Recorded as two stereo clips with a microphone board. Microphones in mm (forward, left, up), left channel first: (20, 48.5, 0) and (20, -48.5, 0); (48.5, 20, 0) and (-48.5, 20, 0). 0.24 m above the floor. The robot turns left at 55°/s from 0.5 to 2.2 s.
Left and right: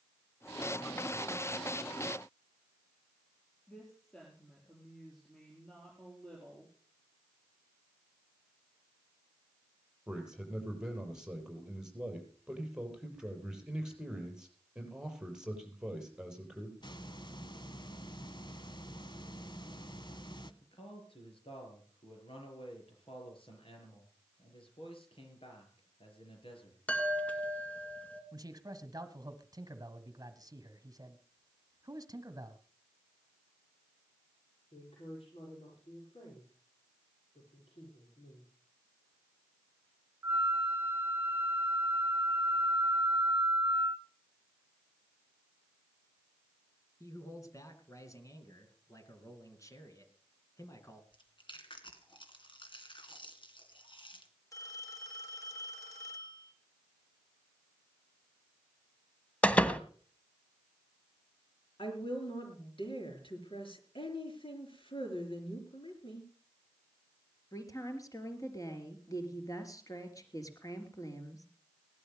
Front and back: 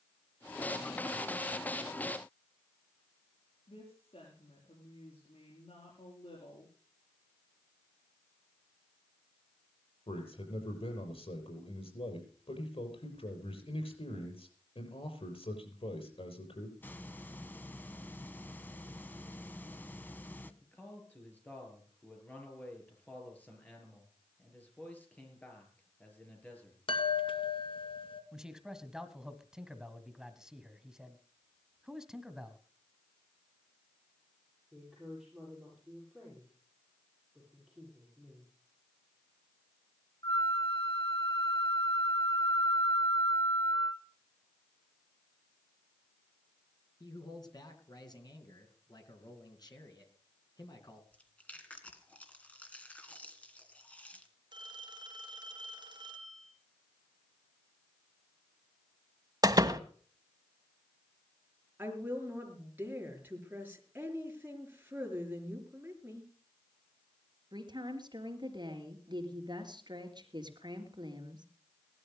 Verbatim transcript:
This sentiment amused me not a little. Briggs had never been on a cycle in his life, but he felt Hoopdriver's inexperience and offered such advice as occurred. He called to his dog, who had run away to follow some animal, and his voice came back, as in a desert. When she expressed a doubtful hope that Tinkerbell would be glad to see her, he said, "Who is Tinkerbell?" He encouraged Mother not to be afraid, but to keep it with me. He who holds back rising anger, like a rolling chariot, him I call. I will not dare to press anything further than you permit me. Three times during the day did he thus stretch his cramped limbs,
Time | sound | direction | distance
3.7 | a woman speaking | 10° left | 5 m
10.1 | a man speaking | 5° right | 5.5 m
16.8 | a hiss | 65° left | 1.1 m
20.6 | a man speaking | 75° left | 5.5 m
26.9 | a chime | 15° left | 2 m
28.3 | a man speaking | 100° right | 1.3 m
34.7 | a woman speaking | 95° left | 8 m
40.2 | a flute | 25° right | 1.7 m
47.0 | a man speaking | 40° left | 3 m
51.1 | chewing | 75° left | 2.5 m
54.5 | a phone ringing | 145° left | 2.5 m
59.4 | a door slam | 160° left | 1.0 m
61.8 | a woman speaking | 110° left | 5 m
67.5 | a woman speaking | 140° left | 3.5 m